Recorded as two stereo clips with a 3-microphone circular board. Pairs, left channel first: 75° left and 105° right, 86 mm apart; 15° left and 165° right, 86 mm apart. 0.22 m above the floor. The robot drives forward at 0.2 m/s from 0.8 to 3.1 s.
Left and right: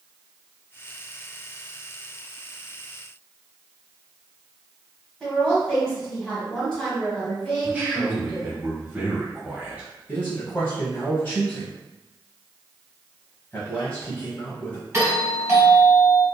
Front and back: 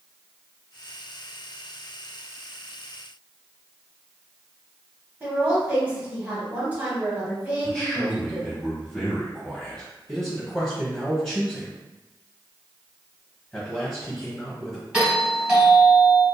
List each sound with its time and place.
5.2 s a woman speaking: 145° left, 1.0 m
7.6 s a man speaking: 65° right, 1.5 m
10.1 s a man speaking: 95° left, 1.0 m
14.9 s a doorbell: 95° right, 1.6 m